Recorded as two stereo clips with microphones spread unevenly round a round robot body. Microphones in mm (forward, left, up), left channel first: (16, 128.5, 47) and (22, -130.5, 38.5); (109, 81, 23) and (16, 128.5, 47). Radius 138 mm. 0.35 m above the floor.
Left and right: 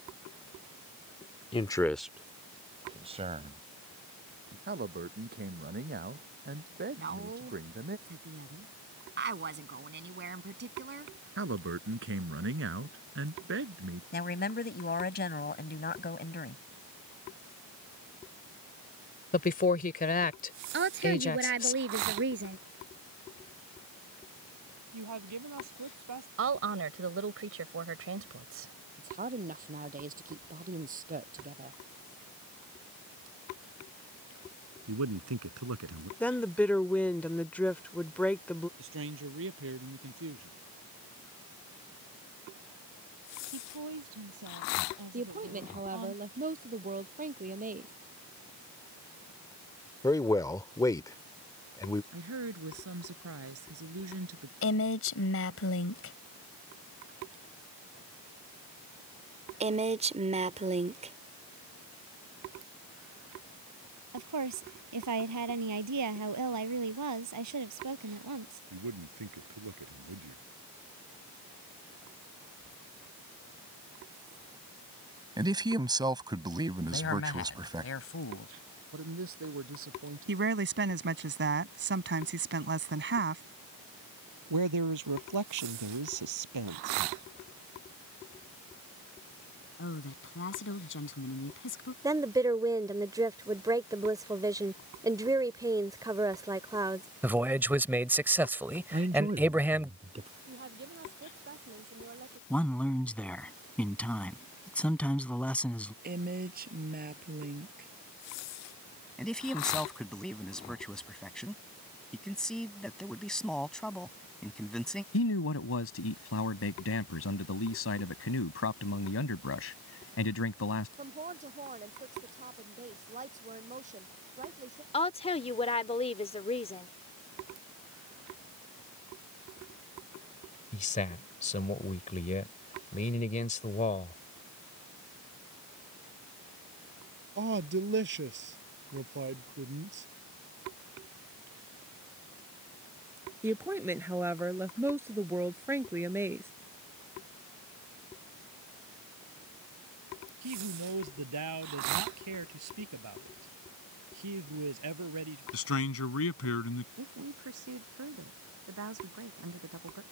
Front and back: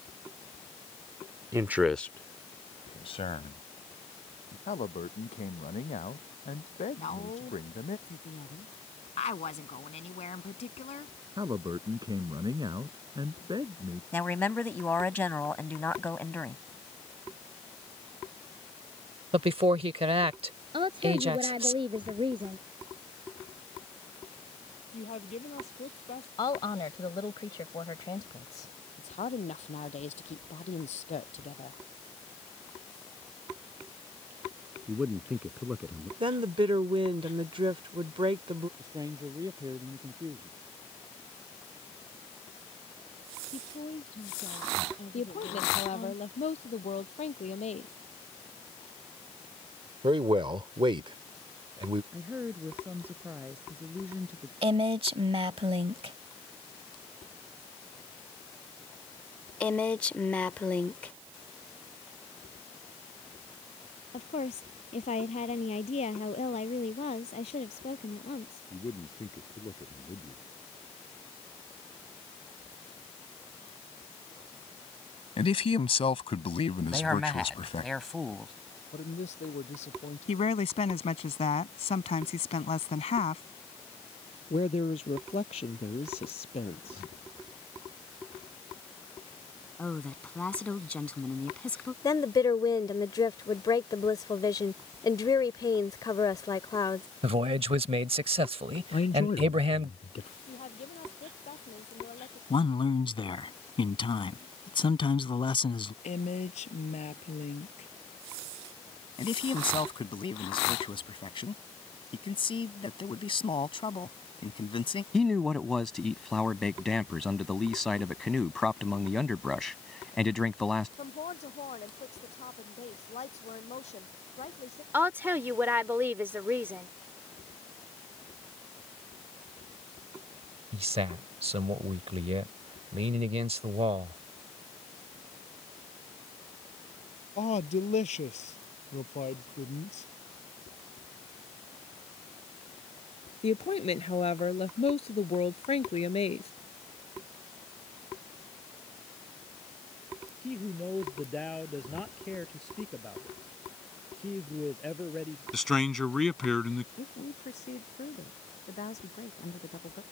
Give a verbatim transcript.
interest, concern. Halliburton came running out and begged no. me to bring them in. I wasn't going anywhere in particular. Halliburton came running out and begged me. Now remember that you are a general and do not go enduring. But before he could act, I'll tell Ajax you what I believe is the reason. You have given us best. All honor to the little creature for her transports. It's hard enough nowadays to keep body and skirt together. You wouldn't think it to look at him. Then the bitter wind and the drift would break the... The stranger reappeared in the confusion. He poised himself. The appointment, however, left most of the world frankly amazed. Very well. Wait. And we... I heard with some surprise his allusion to the... Image map link. Image map link. Of course, if I had had any idea how ill I really was, I should have spoken at once. You wouldn't think it to look at him, would you? And if he himself could believe in this virtuous perfection. They are fools. But in this they were disappointed. He rarely spent as much as that. Sometimes he spent less than half. Where there is reflection, there is suspense. Oh, that placid old gentleman in the Episcopal... Then the bitter wind and the drift would break the blissful vision, and dreary pains cover us like clouds. The voyage was made successfully, and Abraham... One learns there, in time. But sometimes the lesson is... Image map link. And if he himself could believe in his virtuous perfection, he conceived that there would be small trouble in convincing. He knew what it was to eat flour-baked dampers under the lee side of a canoe propped among the underbrush, and to drink the last... From horn to horn and twixt the top and base, lights were in motion. Brightly... I'll tell you what I believe is the reason. He sat, somewhat weakly yet, leaning against the wall. Ah, delicious, replied Prudence. The appointment, however, left most of the world frankly amazed. He who knows the Tao does not care to speak about it. He who is ever ready to... The stranger reappeared in the... If we proceed further, the boughs would break under the double book.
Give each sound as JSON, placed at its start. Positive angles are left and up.
{"t": 1.5, "sound": "a man speaking", "azimuth_deg": 115}
{"t": 4.7, "sound": "a man speaking", "azimuth_deg": -35}
{"t": 7.0, "sound": "a woman speaking", "azimuth_deg": -40}
{"t": 11.4, "sound": "a man speaking", "azimuth_deg": -135}
{"t": 14.1, "sound": "a woman speaking", "azimuth_deg": 40}
{"t": 19.3, "sound": "a woman speaking", "azimuth_deg": 140}
{"t": 20.7, "sound": "a woman speaking", "azimuth_deg": -140}
{"t": 24.9, "sound": "a woman speaking", "azimuth_deg": -65}
{"t": 26.4, "sound": "a woman speaking", "azimuth_deg": -70}
{"t": 29.0, "sound": "a woman speaking", "azimuth_deg": -30}
{"t": 34.9, "sound": "a man speaking", "azimuth_deg": -120}
{"t": 36.2, "sound": "a woman speaking", "azimuth_deg": 175}
{"t": 38.8, "sound": "a man speaking", "azimuth_deg": -130}
{"t": 43.5, "sound": "a woman speaking", "azimuth_deg": -80}
{"t": 45.1, "sound": "a woman speaking", "azimuth_deg": -30}
{"t": 50.0, "sound": "a man speaking", "azimuth_deg": 160}
{"t": 52.1, "sound": "a woman speaking", "azimuth_deg": -125}
{"t": 54.6, "sound": "a woman speaking", "azimuth_deg": 120}
{"t": 59.6, "sound": "a woman speaking", "azimuth_deg": -65}
{"t": 64.1, "sound": "a woman speaking", "azimuth_deg": -70}
{"t": 68.7, "sound": "a man speaking", "azimuth_deg": -90}
{"t": 75.4, "sound": "a man speaking", "azimuth_deg": -15}
{"t": 76.9, "sound": "a man speaking", "azimuth_deg": 60}
{"t": 78.9, "sound": "a man speaking", "azimuth_deg": -50}
{"t": 80.3, "sound": "a woman speaking", "azimuth_deg": -45}
{"t": 84.5, "sound": "a man speaking", "azimuth_deg": -80}
{"t": 89.8, "sound": "a woman speaking", "azimuth_deg": 50}
{"t": 92.0, "sound": "a woman speaking", "azimuth_deg": -20}
{"t": 97.2, "sound": "a man speaking", "azimuth_deg": -170}
{"t": 98.9, "sound": "a man speaking", "azimuth_deg": -20}
{"t": 100.5, "sound": "a woman speaking", "azimuth_deg": -40}
{"t": 102.5, "sound": "a man speaking", "azimuth_deg": 5}
{"t": 106.0, "sound": "a woman speaking", "azimuth_deg": -30}
{"t": 109.2, "sound": "a man speaking", "azimuth_deg": 5}
{"t": 115.1, "sound": "a man speaking", "azimuth_deg": 60}
{"t": 121.0, "sound": "a woman speaking", "azimuth_deg": -25}
{"t": 124.9, "sound": "a woman speaking", "azimuth_deg": 80}
{"t": 130.7, "sound": "a man speaking", "azimuth_deg": 150}
{"t": 137.4, "sound": "a man speaking", "azimuth_deg": -40}
{"t": 143.4, "sound": "a woman speaking", "azimuth_deg": -5}
{"t": 150.4, "sound": "a man speaking", "azimuth_deg": -115}
{"t": 155.5, "sound": "a man speaking", "azimuth_deg": 60}
{"t": 157.0, "sound": "a woman speaking", "azimuth_deg": -55}